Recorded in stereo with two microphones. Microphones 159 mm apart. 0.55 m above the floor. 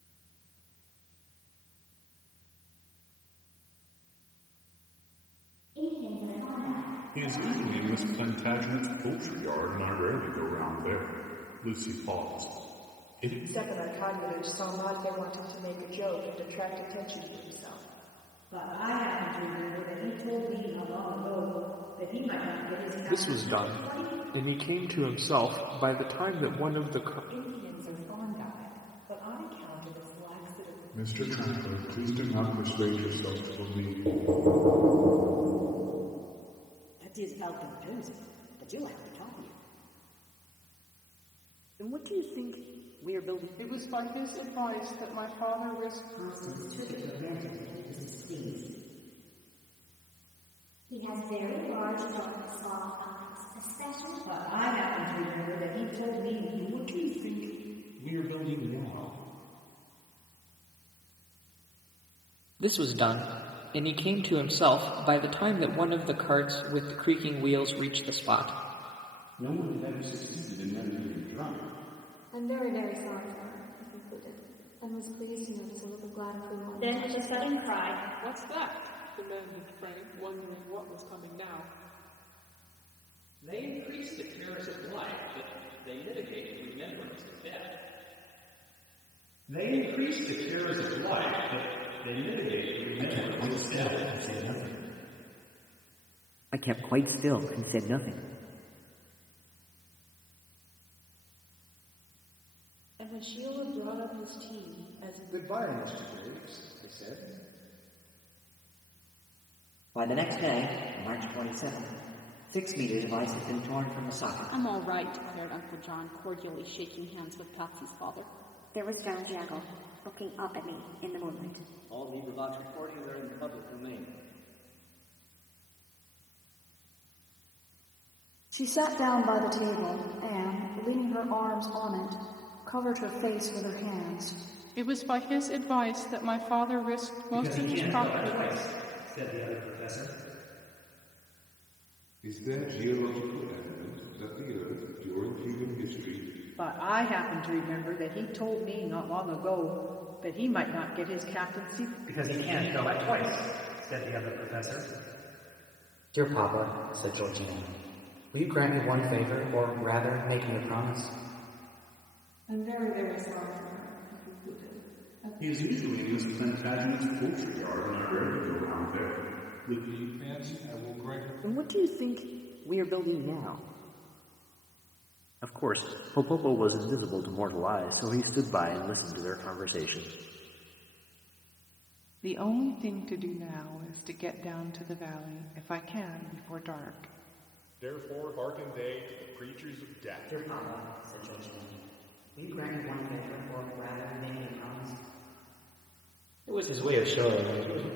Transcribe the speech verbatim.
His evening was Plantagenet's poultry yard, and I rarely go round there. Lucy paused. It... Stepan Arkadyevich saw Matya wanted to make a joke and attract attention to himself. But I happen to remember that he told me not long ago that he might not get his... This was done, and he came to himself by the time that one of the... Co- Indians are fond of it, but I counted as laxative. Mister Trampler, please do not persuade yourself to believe. That is Falcon Jonesy, but you'll have to talk to you. And what do you think we are building? It was by his advice that my father risked... Constance took it for granted that he was displeased. He has very large, dark, soft eyes, especially... But I happen to remember that he told me, what do you think we are building now? This was done, and he came to himself by the time that one of the carts with the creaking wheels reached the spot. No one had ever succeeded in letting him drive. I'm very, very sorry for her, he concluded, and was pleased to notice a little glad approval. Then, with a sudden cry, "What's that?" demanded Frank, wondering what was coming now. They increased the terrors of life, but they mitigated the remembrance of death. They increased the terrors of life, but they mitigated the remembrance of death. I said nothing. I kept quite still and said nothing. And Sheila brought up his tea as... Goodbye, Mister Graves, I said. By the next day, March twenty-seventh, six meters of ice had been torn from the socket. I'm all right, declared Uncle John, cordially shaking hands with Patsy's father. There was John Jago, looking up at me in the moonlight. All LibriVox recordings are in the public domain. She sat down by the table and, leaning her arms on it, covered her face with her hands. It was by his advice that my father risked most of his property. Said the other professor. Is there geological evidence that the Earth, during human history... But I happen to remember that he told me not long ago that he might not get his captaincy... Because he can't go at twice, said the other professor. Dear Papa, said Georgina, will you grant me one favor, or rather, make me a promise? I'm very, very sorry for her, he concluded. He is usually in this Plantagenet's poultry yard, and I rarely go around there. With the fancy, I will grant. And what do you think we are building now? Of course, Popopo was invisible to mortal eyes, so he stood by and listened to their conversation. The only thing to do now is to get down to the valley, if I can, before dark. Therefore, hearken they to the preachers of death. Dear Papa, said Georgina, will you grant me one favor, or rather, make me a promise? It was his way of showing that he was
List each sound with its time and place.
5.8 s a woman speaking: 75° right (ahead or behind), 5 m
7.2 s a man speaking: 60° right (ahead or behind), 1.9 m
13.5 s a woman speaking: 30° left (ahead or behind), 2.5 m
18.5 s a woman speaking: 80° right, 6.5 m
23.1 s a man speaking: 25° right (ahead or behind), 0.8 m
27.3 s a woman speaking: 55° right (ahead or behind), 2.5 m
30.9 s a man speaking: 25° left (ahead or behind), 2.5 m
34.0 s knocking: 60° right (ahead or behind), 1.5 m
37.0 s a man speaking: 40° left (ahead or behind), 1.1 m
41.8 s a man speaking: 15° right (ahead or behind), 0.8 m
43.6 s a woman speaking: 25° left (ahead or behind), 1.3 m
46.1 s a woman speaking: 70° right (ahead or behind), 5.5 m
50.9 s a woman speaking: 75° right (ahead or behind), 6 m
54.2 s a woman speaking: 60° right (ahead or behind), 5 m
56.6 s a man speaking: 60° left (ahead or behind), 2 m
62.6 s a man speaking: 35° right (ahead or behind), 0.7 m
69.4 s a man speaking: 35° right (ahead or behind), 2.5 m
72.3 s a woman speaking: 30° left (ahead or behind), 2 m
76.7 s a woman speaking: 50° left (ahead or behind), 1.5 m
78.2 s a woman speaking: 40° right (ahead or behind), 1.3 m
83.4 s a man speaking: 40° right (ahead or behind), 5.5 m
89.5 s a man speaking: 70° right (ahead or behind), 3 m
93.0 s a man speaking: 40° left (ahead or behind), 3 m
96.5 s a man speaking: 10° right (ahead or behind), 0.6 m
103.0 s a woman speaking: 35° right (ahead or behind), 1.7 m
105.3 s a man speaking: 30° right (ahead or behind), 1.2 m
110.0 s a man speaking: 35° left (ahead or behind), 1.3 m
114.5 s a woman speaking: 35° left (ahead or behind), 0.8 m
118.7 s a woman speaking: 15° right (ahead or behind), 1.1 m
121.9 s a man speaking: 40° left (ahead or behind), 1.6 m
128.5 s a woman speaking: 25° left (ahead or behind), 1.3 m
134.8 s a woman speaking: centre (ahead or behind), 0.7 m
137.3 s a man speaking: 50° right (ahead or behind), 5.5 m
142.2 s a man speaking: 70° right (ahead or behind), 3.5 m
146.6 s a woman speaking: 5° left (ahead or behind), 1.1 m
152.1 s a man speaking: 20° right (ahead or behind), 4 m
156.1 s a man speaking: 30° right (ahead or behind), 1.6 m
162.5 s a woman speaking: 75° right (ahead or behind), 5 m
165.4 s a man speaking: 75° right (ahead or behind), 6 m
169.9 s a man speaking: 5° left (ahead or behind), 3.5 m
171.4 s a man speaking: 20° right (ahead or behind), 0.7 m
175.4 s a man speaking: 15° left (ahead or behind), 0.7 m
182.2 s a woman speaking: 5° left (ahead or behind), 0.7 m
187.8 s a man speaking: 5° right (ahead or behind), 1.7 m
190.3 s a man speaking: 25° left (ahead or behind), 6.5 m
196.5 s a man speaking: 40° right (ahead or behind), 1.8 m